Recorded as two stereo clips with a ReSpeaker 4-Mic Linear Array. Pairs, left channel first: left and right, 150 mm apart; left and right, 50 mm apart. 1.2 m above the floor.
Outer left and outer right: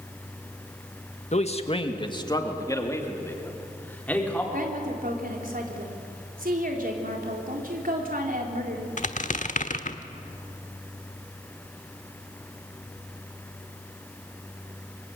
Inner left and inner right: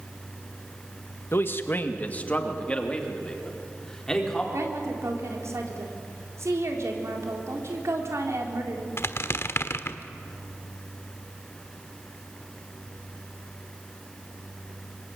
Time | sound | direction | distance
1.3 | a man speaking | 50° left (ahead or behind) | 1.8 m
4.5 | a woman speaking | 70° right (ahead or behind) | 4 m
9.0 | a squeak | 55° left (ahead or behind) | 1.2 m